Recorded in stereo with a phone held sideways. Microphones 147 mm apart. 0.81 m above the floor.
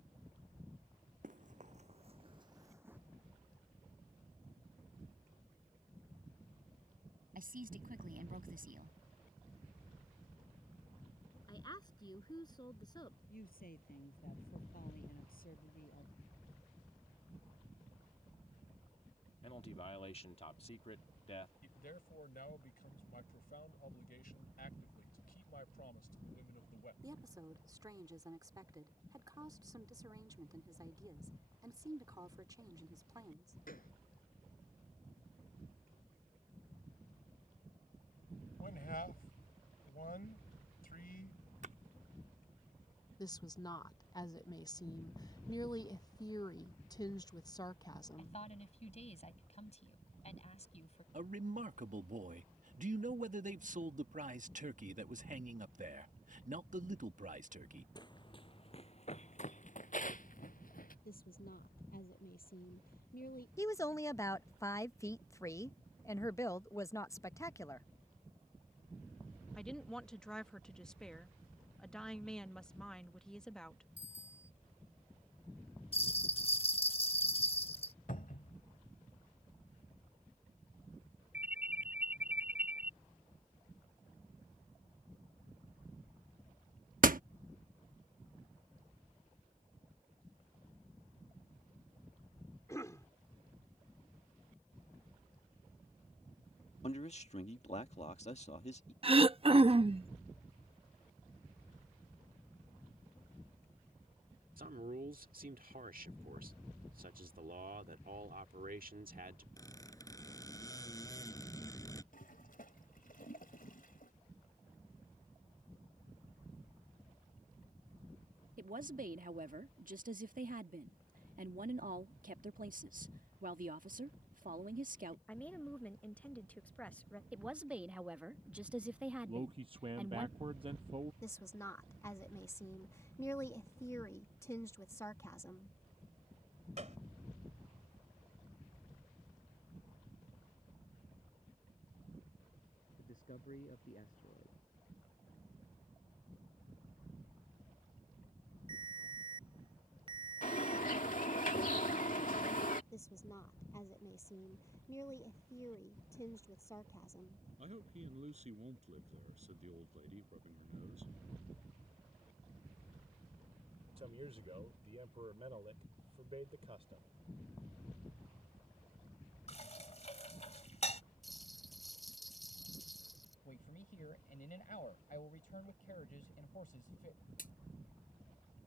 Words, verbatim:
I seized it quickly and broke the seal. I asked you who sold the soap. You say things that, for folly and absurdity, are... Penalty violation, top secret, death. It therefore now becomes my profound obligation actively to keep my promise to the women of the West. The episode, strange as unexpected, had caused some disarrangement in his ideas, and seemed to call for a change in his plans. One half, one, three... This was not, as it may seem, merely a theory tinged with sarcasm. I thought in a few days I could come to you and ask you for... A remarkable boy. Do you know whether they've sold the prize turkey that was hanging up there? Not the little prize turkey. This was not, as it may seem, merely... He was only about five feet three, and her build was not spectacular. I didn't want to drive her to despair. A dying man must mind what he is about. Under his stringy black locks, I saw his... Some rules seemed harsh, of course, such as the law that all operations had to... It was obeyed, however, just as if they had been, and one and all kept their places, while the officer, following his scout... I made a movement intended to express... Re- it was obeyed, however, just as if they had been. Loki swam and backwards one... and forward. This was not, as it may seem, merely a theory tinged with sarcasm. The discovery of the asteroid. This was not, as it may seem, merely a theory tinged with sarcasm. I hope he and Lucy won't live there, said the old lady, rubbing her nose. Some years ago, the Emperor Menelik forbade the custom. Wait for me here, and in an hour I will return with carriages and horses fit.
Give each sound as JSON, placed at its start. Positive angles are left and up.
{"t": 1.2, "sound": "running footsteps", "side_deg": -65}
{"t": 7.3, "sound": "a woman speaking", "side_deg": -70}
{"t": 11.5, "sound": "a woman speaking", "side_deg": 30}
{"t": 13.3, "sound": "a woman speaking", "side_deg": 80}
{"t": 19.4, "sound": "a man speaking", "side_deg": 40}
{"t": 21.6, "sound": "a man speaking", "side_deg": 80}
{"t": 27.0, "sound": "a woman speaking", "side_deg": -25}
{"t": 33.7, "sound": "a gunshot", "side_deg": 70}
{"t": 38.6, "sound": "a man speaking", "side_deg": 80}
{"t": 41.6, "sound": "a splash", "side_deg": -55}
{"t": 43.2, "sound": "a woman speaking", "side_deg": 25}
{"t": 48.2, "sound": "a woman speaking", "side_deg": 50}
{"t": 51.1, "sound": "a man speaking", "side_deg": -60}
{"t": 58.0, "sound": "running footsteps", "side_deg": 30}
{"t": 61.0, "sound": "a woman speaking", "side_deg": 85}
{"t": 63.6, "sound": "a woman speaking", "side_deg": 20}
{"t": 69.5, "sound": "a woman speaking", "side_deg": 5}
{"t": 74.0, "sound": "a bicycle bell", "side_deg": 55}
{"t": 75.9, "sound": "a bell", "side_deg": 40}
{"t": 78.1, "sound": "a cupboard door", "side_deg": 65}
{"t": 81.3, "sound": "an alarm", "side_deg": -10}
{"t": 87.0, "sound": "a door slam", "side_deg": -70}
{"t": 92.7, "sound": "a cough", "side_deg": 20}
{"t": 96.8, "sound": "a man speaking", "side_deg": 50}
{"t": 99.0, "sound": "throat clearing", "side_deg": -40}
{"t": 104.6, "sound": "a man speaking", "side_deg": -75}
{"t": 109.6, "sound": "a squeak", "side_deg": 25}
{"t": 112.1, "sound": "a toilet flushing", "side_deg": 70}
{"t": 118.6, "sound": "a woman speaking", "side_deg": -70}
{"t": 125.3, "sound": "a woman speaking", "side_deg": 10}
{"t": 127.3, "sound": "a woman speaking", "side_deg": -10}
{"t": 129.3, "sound": "a man speaking", "side_deg": -40}
{"t": 131.2, "sound": "a woman speaking", "side_deg": 20}
{"t": 136.8, "sound": "a gunshot", "side_deg": -50}
{"t": 143.0, "sound": "a man speaking", "side_deg": 60}
{"t": 148.7, "sound": "a ringtone", "side_deg": -35}
{"t": 150.4, "sound": "a bird", "side_deg": 65}
{"t": 152.9, "sound": "a woman speaking", "side_deg": 20}
{"t": 157.6, "sound": "a man speaking", "side_deg": -50}
{"t": 164.0, "sound": "a man speaking", "side_deg": -40}
{"t": 169.5, "sound": "dishes clattering", "side_deg": 50}
{"t": 171.2, "sound": "a bell", "side_deg": 0}
{"t": 173.4, "sound": "a man speaking", "side_deg": 65}
{"t": 177.4, "sound": "a crack", "side_deg": 65}